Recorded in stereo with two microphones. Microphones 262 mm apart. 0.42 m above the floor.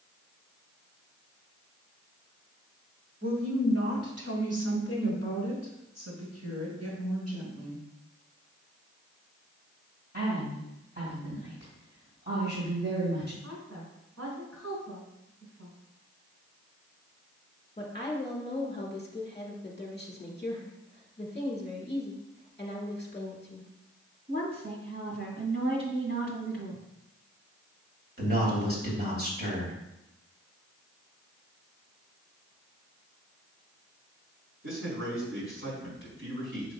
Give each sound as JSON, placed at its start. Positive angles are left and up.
{"t": 3.2, "sound": "a woman speaking", "side_deg": -50, "distance_m": 1.5}
{"t": 10.1, "sound": "a woman speaking", "side_deg": -40, "distance_m": 3.0}
{"t": 13.4, "sound": "a woman speaking", "side_deg": -75, "distance_m": 3.0}
{"t": 17.8, "sound": "a woman speaking", "side_deg": 20, "distance_m": 1.3}
{"t": 24.3, "sound": "a woman speaking", "side_deg": -50, "distance_m": 2.5}
{"t": 28.2, "sound": "a man speaking", "side_deg": -40, "distance_m": 2.5}
{"t": 34.6, "sound": "a man speaking", "side_deg": -50, "distance_m": 3.5}